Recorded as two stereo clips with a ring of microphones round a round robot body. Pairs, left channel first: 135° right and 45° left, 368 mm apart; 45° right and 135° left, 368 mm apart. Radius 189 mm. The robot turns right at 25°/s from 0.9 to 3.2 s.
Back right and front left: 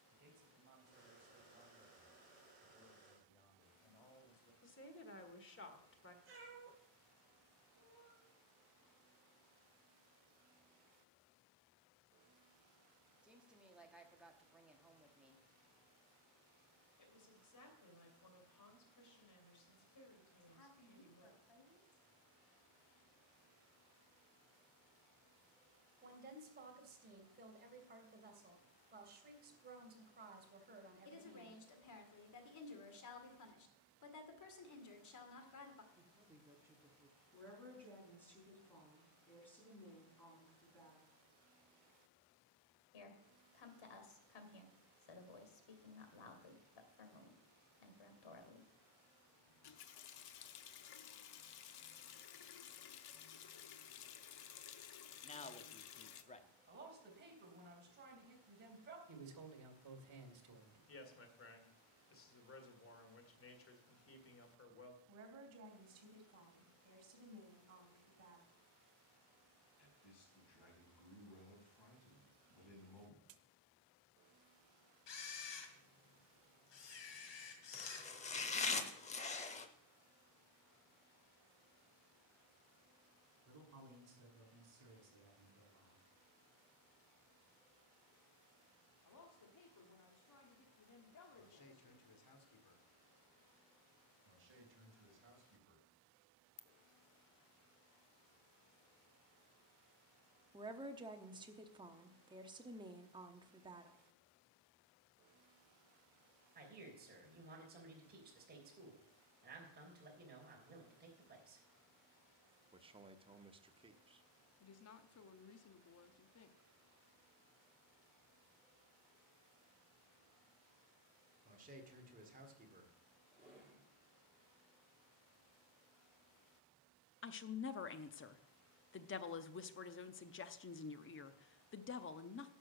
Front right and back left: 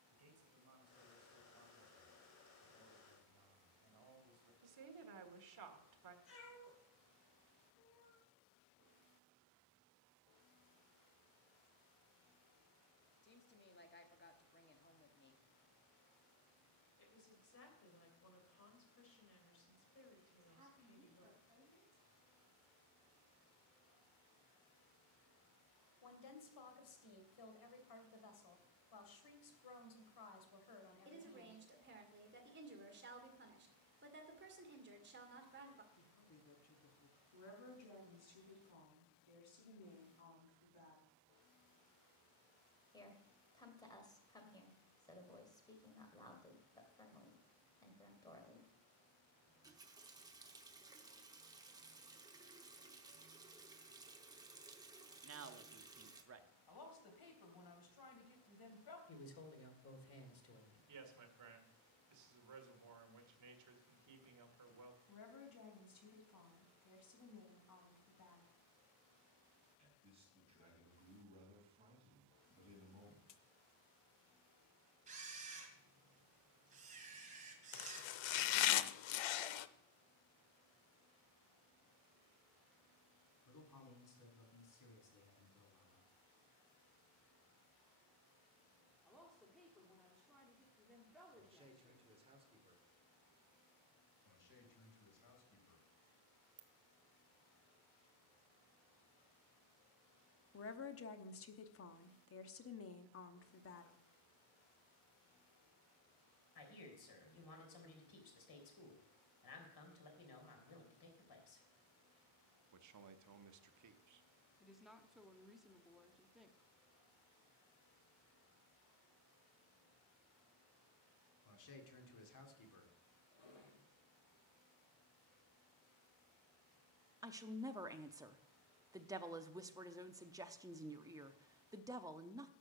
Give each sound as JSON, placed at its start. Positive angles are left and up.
{"t": 0.1, "sound": "a man speaking", "azimuth_deg": 105, "distance_m": 3.0}
{"t": 4.6, "sound": "a woman speaking", "azimuth_deg": 170, "distance_m": 1.5}
{"t": 6.2, "sound": "a cat meowing", "azimuth_deg": -15, "distance_m": 4.5}
{"t": 13.2, "sound": "a woman speaking", "azimuth_deg": -40, "distance_m": 1.3}
{"t": 17.0, "sound": "a woman speaking", "azimuth_deg": -100, "distance_m": 3.0}
{"t": 20.4, "sound": "a woman speaking", "azimuth_deg": -155, "distance_m": 4.0}
{"t": 26.0, "sound": "a woman speaking", "azimuth_deg": -20, "distance_m": 2.5}
{"t": 31.1, "sound": "a woman speaking", "azimuth_deg": -170, "distance_m": 2.0}
{"t": 35.9, "sound": "a woman speaking", "azimuth_deg": -35, "distance_m": 1.4}
{"t": 37.3, "sound": "a woman speaking", "azimuth_deg": -50, "distance_m": 5.5}
{"t": 42.9, "sound": "a woman speaking", "azimuth_deg": -125, "distance_m": 2.0}
{"t": 49.5, "sound": "a running tap", "azimuth_deg": -145, "distance_m": 0.8}
{"t": 55.2, "sound": "a man speaking", "azimuth_deg": 160, "distance_m": 0.9}
{"t": 56.7, "sound": "a woman speaking", "azimuth_deg": -20, "distance_m": 3.5}
{"t": 59.1, "sound": "a man speaking", "azimuth_deg": 5, "distance_m": 2.0}
{"t": 60.9, "sound": "a man speaking", "azimuth_deg": 170, "distance_m": 1.8}
{"t": 65.1, "sound": "a woman speaking", "azimuth_deg": -5, "distance_m": 3.0}
{"t": 69.8, "sound": "a man speaking", "azimuth_deg": -150, "distance_m": 4.5}
{"t": 73.3, "sound": "a crack", "azimuth_deg": 5, "distance_m": 0.8}
{"t": 75.1, "sound": "a camera shutter", "azimuth_deg": -155, "distance_m": 2.0}
{"t": 77.7, "sound": "chopping", "azimuth_deg": -60, "distance_m": 0.6}
{"t": 83.5, "sound": "a man speaking", "azimuth_deg": -5, "distance_m": 5.0}
{"t": 89.0, "sound": "a woman speaking", "azimuth_deg": -135, "distance_m": 1.7}
{"t": 91.4, "sound": "a man speaking", "azimuth_deg": -150, "distance_m": 2.0}
{"t": 94.2, "sound": "a man speaking", "azimuth_deg": -10, "distance_m": 3.5}
{"t": 96.6, "sound": "a ringtone", "azimuth_deg": -155, "distance_m": 0.8}
{"t": 100.5, "sound": "a woman speaking", "azimuth_deg": -25, "distance_m": 1.0}
{"t": 106.5, "sound": "a man speaking", "azimuth_deg": -20, "distance_m": 3.5}
{"t": 112.7, "sound": "a man speaking", "azimuth_deg": 115, "distance_m": 0.8}
{"t": 114.6, "sound": "a woman speaking", "azimuth_deg": -135, "distance_m": 0.9}
{"t": 121.5, "sound": "a man speaking", "azimuth_deg": -20, "distance_m": 2.0}
{"t": 123.3, "sound": "a drawer", "azimuth_deg": -35, "distance_m": 7.0}
{"t": 127.2, "sound": "a woman speaking", "azimuth_deg": -150, "distance_m": 0.7}